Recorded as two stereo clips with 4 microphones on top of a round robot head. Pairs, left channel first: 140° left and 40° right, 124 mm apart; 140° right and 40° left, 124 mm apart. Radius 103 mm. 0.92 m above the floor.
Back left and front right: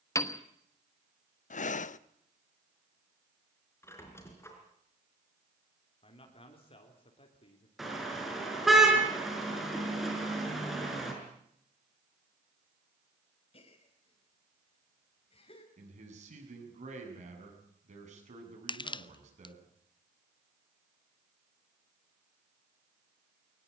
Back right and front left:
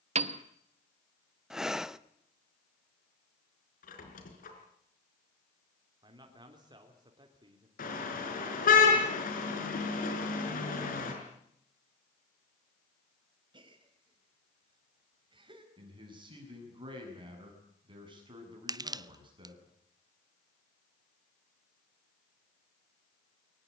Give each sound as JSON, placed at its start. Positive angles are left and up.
{"t": 0.1, "sound": "a piano", "azimuth_deg": 70, "distance_m": 1.2}
{"t": 1.5, "sound": "breathing", "azimuth_deg": 125, "distance_m": 0.7}
{"t": 3.8, "sound": "a squeak", "azimuth_deg": -150, "distance_m": 4.5}
{"t": 6.0, "sound": "a man speaking", "azimuth_deg": 95, "distance_m": 3.5}
{"t": 7.8, "sound": "a car horn", "azimuth_deg": -130, "distance_m": 6.0}
{"t": 13.5, "sound": "a gasp", "azimuth_deg": 95, "distance_m": 3.5}
{"t": 15.8, "sound": "a man speaking", "azimuth_deg": -15, "distance_m": 7.5}
{"t": 18.7, "sound": "crushing", "azimuth_deg": 95, "distance_m": 0.8}